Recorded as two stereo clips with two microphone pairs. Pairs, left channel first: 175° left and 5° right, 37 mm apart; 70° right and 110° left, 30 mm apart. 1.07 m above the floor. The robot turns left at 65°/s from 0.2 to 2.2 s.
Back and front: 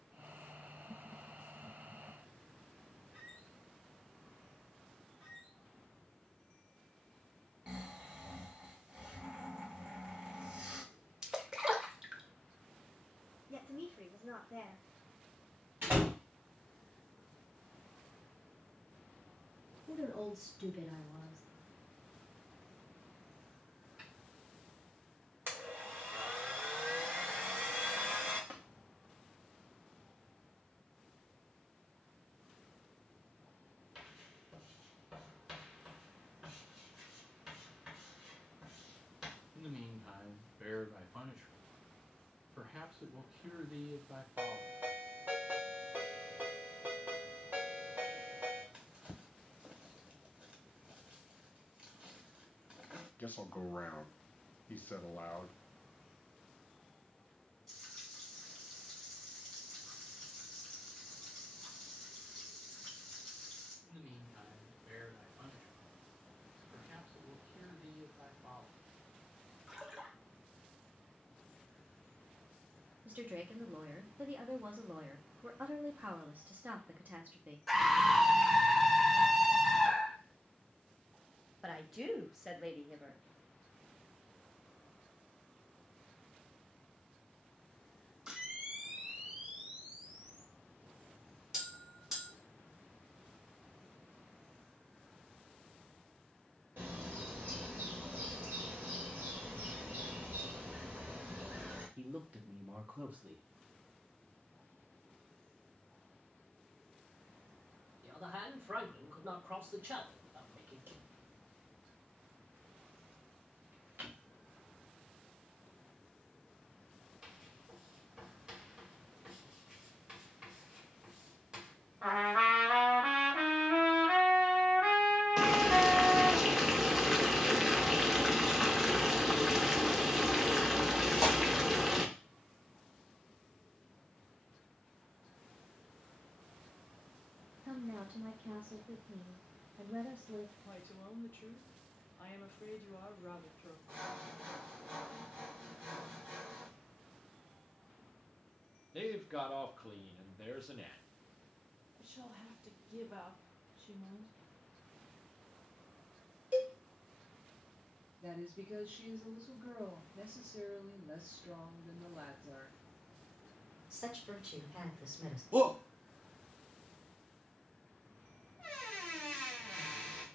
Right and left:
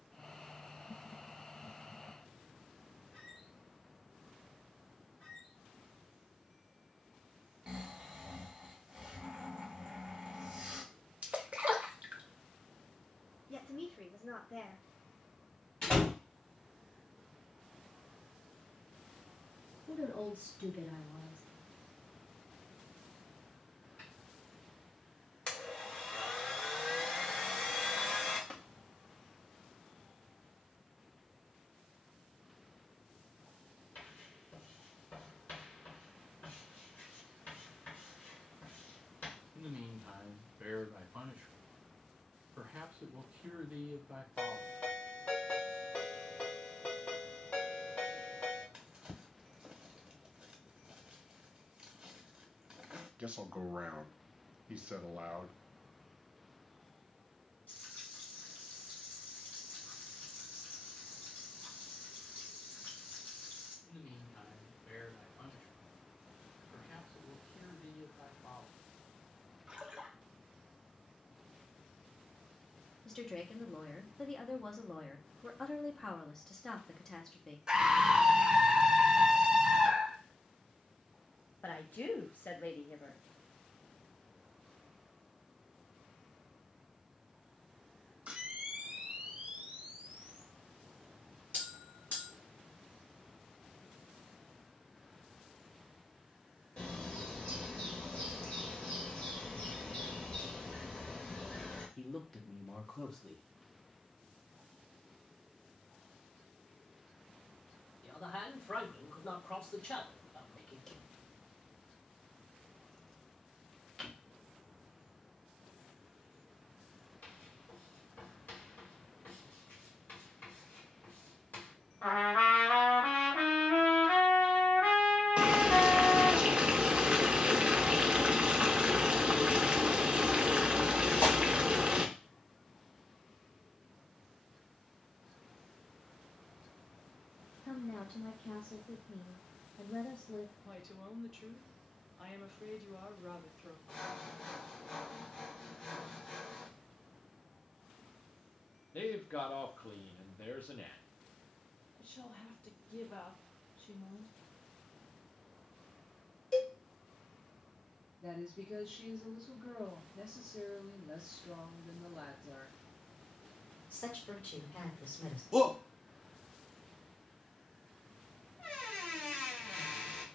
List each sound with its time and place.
3.1 s a squeak: 20° right, 1.3 m
5.2 s a squeak: 80° right, 2.0 m
7.7 s snoring: 55° left, 0.8 m
11.2 s a splash: 65° left, 0.6 m
13.5 s a woman speaking: 45° right, 1.3 m
15.8 s a door slam: 25° right, 1.9 m
19.9 s a woman speaking: 85° right, 1.7 m
24.0 s a snare drum: 65° right, 2.0 m
25.5 s a blender: 20° right, 0.8 m
28.5 s tapping: 35° right, 0.9 m
34.0 s writing: 80° right, 2 m
39.5 s a man speaking: 70° left, 1.0 m
44.4 s a ringtone: 30° right, 1.2 m
48.7 s a drawer: 50° left, 1.0 m
53.2 s a man speaking: 145° left, 0.5 m
57.7 s frying: 95° right, 1.5 m
63.9 s a man speaking: 35° right, 1.6 m
69.7 s a splash: 60° left, 0.9 m
73.0 s a woman speaking: straight ahead, 0.7 m
77.7 s a scream: 80° left, 0.6 m
81.6 s a woman speaking: 85° right, 0.8 m
88.3 s a camera shutter: 60° left, 0.9 m
91.5 s a bell: 80° right, 2 m
96.8 s a bird: 25° right, 1.6 m
102.0 s a man speaking: 10° right, 0.8 m
108.0 s a man speaking: 30° right, 1.5 m
110.9 s a drawer: 5° right, 0.9 m
117.2 s writing: 65° right, 1.8 m
122.0 s a trumpet: 60° right, 1.4 m
125.4 s boiling: 75° left, 0.5 m
131.1 s tearing paper: 75° right, 1.6 m
137.6 s a woman speaking: 40° right, 0.6 m
140.6 s a woman speaking: 165° right, 0.9 m
143.9 s sawing: 30° right, 1.7 m
148.9 s a man speaking: 90° right, 0.8 m
151.9 s a woman speaking: 60° right, 1.0 m
156.5 s a cowbell: 25° right, 1.0 m
158.2 s a woman speaking: 30° left, 0.7 m
163.9 s a woman speaking: 70° right, 1.8 m
165.5 s a shout: 35° left, 0.5 m
168.6 s a squeak: 120° right, 1.0 m